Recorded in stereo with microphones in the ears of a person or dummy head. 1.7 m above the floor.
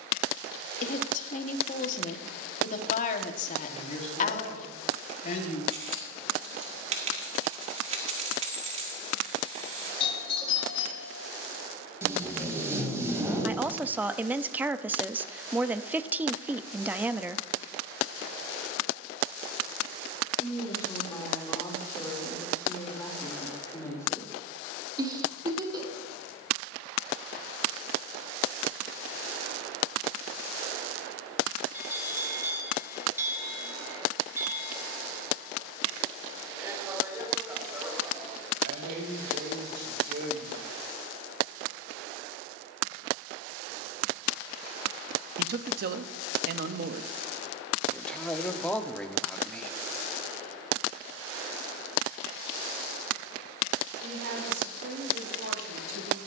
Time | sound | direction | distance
0.8 | a woman speaking | 45° left (ahead or behind) | 1.4 m
3.7 | a man speaking | 40° left (ahead or behind) | 6 m
5.7 | a dropped coin | 40° right (ahead or behind) | 1.9 m
10.0 | a doorbell | 30° left (ahead or behind) | 5 m
12.0 | tape being pulled | 20° right (ahead or behind) | 4 m
13.4 | a woman speaking | 10° right (ahead or behind) | 0.6 m
20.4 | a woman speaking | 20° left (ahead or behind) | 2.5 m
25.0 | a giggle | 25° right (ahead or behind) | 4 m
31.7 | a bell | 15° right (ahead or behind) | 2.5 m
38.6 | a man speaking | 60° right (ahead or behind) | 3.5 m
45.4 | a man speaking | 55° right (ahead or behind) | 0.8 m
47.9 | a man speaking | 5° left (ahead or behind) | 0.9 m
53.9 | a woman speaking | 85° right | 4.5 m